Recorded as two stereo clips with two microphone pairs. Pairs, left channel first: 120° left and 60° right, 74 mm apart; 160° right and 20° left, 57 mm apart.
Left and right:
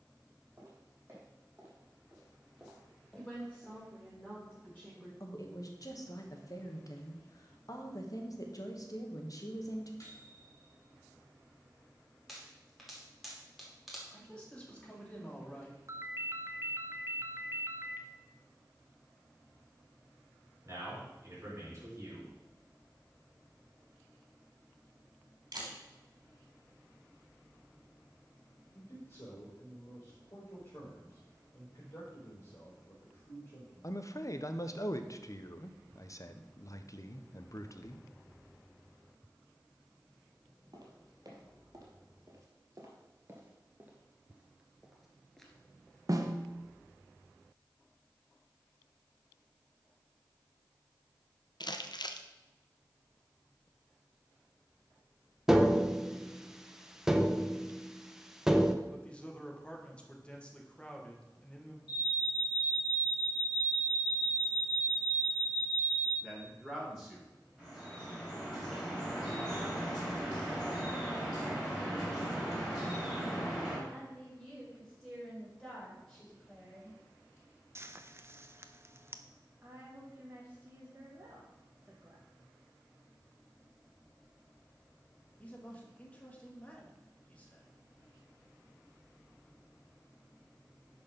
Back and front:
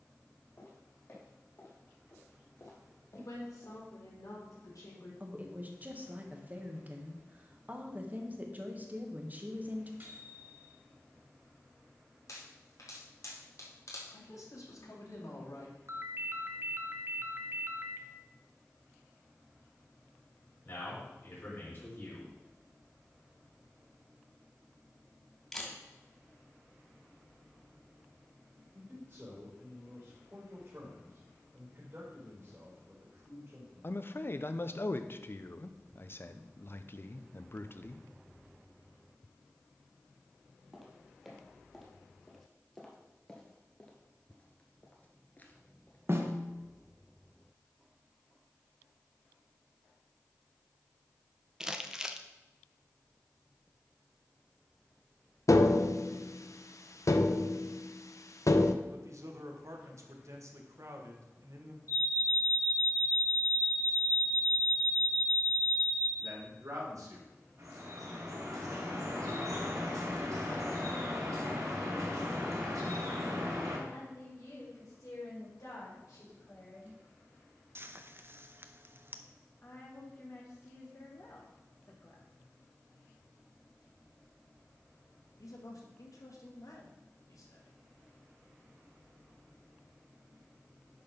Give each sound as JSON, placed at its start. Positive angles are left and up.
{"t": 0.6, "sound": "footsteps", "azimuth_deg": -110, "distance_m": 4.5}
{"t": 3.1, "sound": "a woman speaking", "azimuth_deg": -155, "distance_m": 3.5}
{"t": 5.2, "sound": "a woman speaking", "azimuth_deg": 80, "distance_m": 1.4}
{"t": 10.0, "sound": "a microwave", "azimuth_deg": 75, "distance_m": 3.5}
{"t": 12.3, "sound": "a pop", "azimuth_deg": -150, "distance_m": 2.5}
{"t": 14.1, "sound": "a man speaking", "azimuth_deg": -165, "distance_m": 2.5}
{"t": 15.9, "sound": "a ringtone", "azimuth_deg": -15, "distance_m": 0.7}
{"t": 20.6, "sound": "a man speaking", "azimuth_deg": -110, "distance_m": 5.0}
{"t": 25.5, "sound": "a camera shutter", "azimuth_deg": -75, "distance_m": 2.5}
{"t": 28.7, "sound": "a man speaking", "azimuth_deg": 70, "distance_m": 4.0}
{"t": 33.8, "sound": "a man speaking", "azimuth_deg": 160, "distance_m": 0.7}
{"t": 40.7, "sound": "footsteps", "azimuth_deg": -65, "distance_m": 2.5}
{"t": 46.1, "sound": "a snare drum", "azimuth_deg": -20, "distance_m": 1.0}
{"t": 51.6, "sound": "crumpling", "azimuth_deg": 100, "distance_m": 0.6}
{"t": 55.5, "sound": "tapping", "azimuth_deg": -140, "distance_m": 0.6}
{"t": 58.9, "sound": "a man speaking", "azimuth_deg": 45, "distance_m": 1.4}
{"t": 61.9, "sound": "an alarm", "azimuth_deg": -145, "distance_m": 4.5}
{"t": 66.2, "sound": "a man speaking", "azimuth_deg": 30, "distance_m": 4.0}
{"t": 67.6, "sound": "dripping", "azimuth_deg": 35, "distance_m": 5.0}
{"t": 73.9, "sound": "a woman speaking", "azimuth_deg": -145, "distance_m": 5.0}
{"t": 77.8, "sound": "frying", "azimuth_deg": -15, "distance_m": 0.6}
{"t": 79.6, "sound": "a woman speaking", "azimuth_deg": -120, "distance_m": 1.6}
{"t": 85.4, "sound": "a man speaking", "azimuth_deg": -165, "distance_m": 2.0}